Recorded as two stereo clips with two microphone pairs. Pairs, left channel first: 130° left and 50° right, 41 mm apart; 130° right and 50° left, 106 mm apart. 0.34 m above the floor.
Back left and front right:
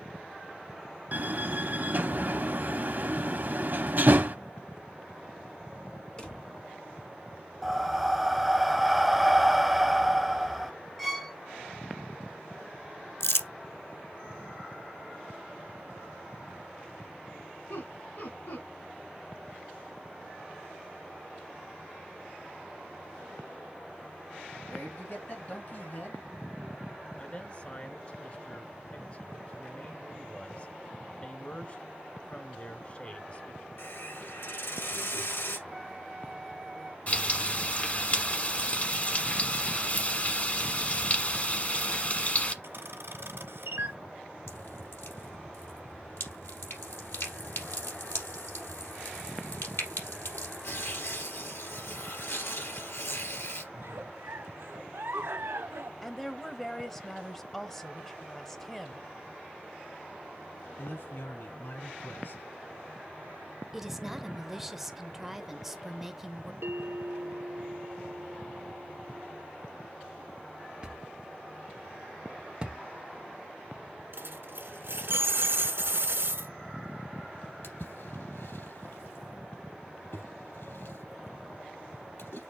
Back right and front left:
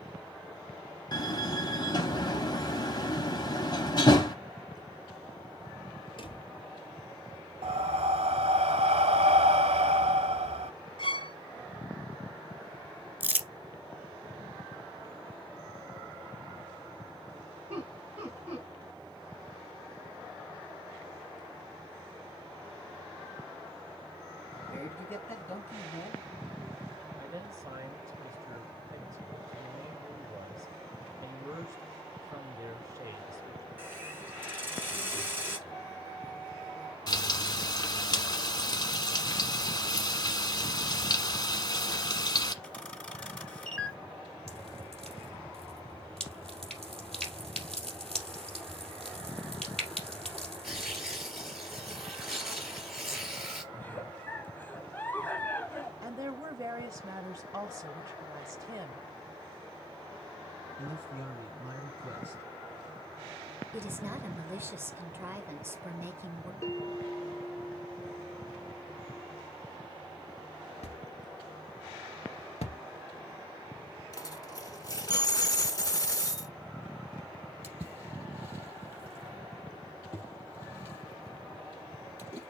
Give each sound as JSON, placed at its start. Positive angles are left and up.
{"t": 1.1, "sound": "a door slam", "azimuth_deg": -90, "distance_m": 1.1}
{"t": 6.2, "sound": "a drawer", "azimuth_deg": -170, "distance_m": 2.0}
{"t": 7.6, "sound": "breathing", "azimuth_deg": 40, "distance_m": 0.5}
{"t": 11.0, "sound": "a violin", "azimuth_deg": -150, "distance_m": 1.2}
{"t": 13.2, "sound": "crumpling", "azimuth_deg": 125, "distance_m": 0.9}
{"t": 17.7, "sound": "laughter", "azimuth_deg": 120, "distance_m": 2.5}
{"t": 24.7, "sound": "a man speaking", "azimuth_deg": 160, "distance_m": 3.5}
{"t": 27.2, "sound": "a man speaking", "azimuth_deg": 90, "distance_m": 2.0}
{"t": 33.8, "sound": "a hiss", "azimuth_deg": 120, "distance_m": 4.5}
{"t": 35.7, "sound": "a flute", "azimuth_deg": -150, "distance_m": 1.7}
{"t": 37.1, "sound": "frying", "azimuth_deg": 180, "distance_m": 1.1}
{"t": 42.6, "sound": "a camera shutter", "azimuth_deg": -55, "distance_m": 1.9}
{"t": 44.5, "sound": "dripping", "azimuth_deg": 145, "distance_m": 3.5}
{"t": 50.6, "sound": "tearing paper", "azimuth_deg": 135, "distance_m": 3.5}
{"t": 53.7, "sound": "a giggle", "azimuth_deg": -60, "distance_m": 0.6}
{"t": 56.0, "sound": "a woman speaking", "azimuth_deg": 65, "distance_m": 0.9}
{"t": 60.8, "sound": "a man speaking", "azimuth_deg": 115, "distance_m": 3.5}
{"t": 63.7, "sound": "a woman speaking", "azimuth_deg": 30, "distance_m": 0.8}
{"t": 66.6, "sound": "a bell", "azimuth_deg": -70, "distance_m": 0.8}
{"t": 70.8, "sound": "a thud", "azimuth_deg": -120, "distance_m": 2.0}
{"t": 74.1, "sound": "a dropped coin", "azimuth_deg": -80, "distance_m": 1.4}
{"t": 77.6, "sound": "a splash", "azimuth_deg": 115, "distance_m": 4.0}